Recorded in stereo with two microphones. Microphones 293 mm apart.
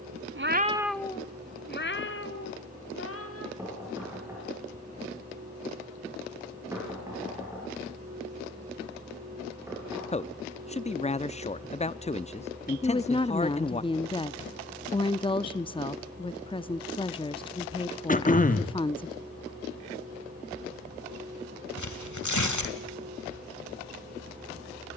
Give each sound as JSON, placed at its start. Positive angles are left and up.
{"t": 0.3, "sound": "a cat meowing", "side_deg": -45, "distance_m": 0.7}
{"t": 3.6, "sound": "knocking", "side_deg": -10, "distance_m": 8.5}
{"t": 10.1, "sound": "a man speaking", "side_deg": 20, "distance_m": 0.6}
{"t": 12.8, "sound": "a woman speaking", "side_deg": 15, "distance_m": 0.6}
{"t": 18.1, "sound": "throat clearing", "side_deg": 25, "distance_m": 1.1}
{"t": 21.8, "sound": "tearing paper", "side_deg": 75, "distance_m": 2.5}